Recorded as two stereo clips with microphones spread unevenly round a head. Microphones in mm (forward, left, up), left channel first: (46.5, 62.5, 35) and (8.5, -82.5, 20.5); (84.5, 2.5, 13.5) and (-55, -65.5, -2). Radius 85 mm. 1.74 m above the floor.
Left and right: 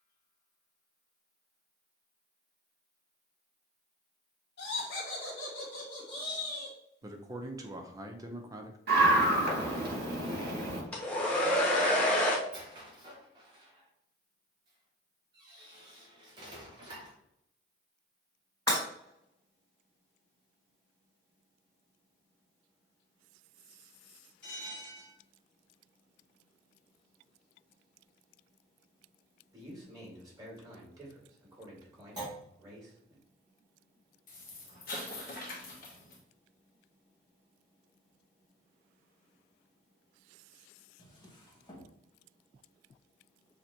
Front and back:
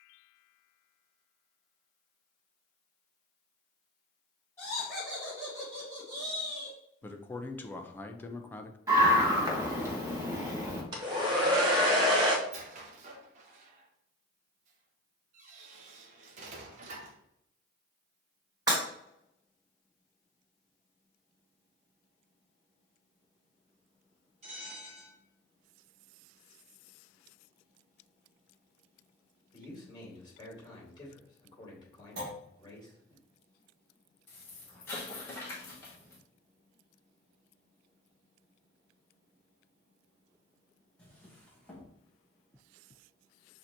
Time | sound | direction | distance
4.6 | laughter | 95° left | 1.6 m
7.0 | a man speaking | 40° right | 0.6 m
8.9 | a scream | 85° right | 2.5 m
10.9 | a hair dryer | 145° left | 0.8 m
12.5 | a squeak | 165° right | 0.8 m
18.7 | breaking glass | 140° left | 2.5 m
24.4 | a bell | 155° left | 1.8 m
29.5 | a man speaking | 40° right | 2.5 m
32.2 | a clunk | 170° right | 1.3 m
34.3 | an explosion | 95° left | 1.2 m
41.0 | a drawer | 95° left | 1.0 m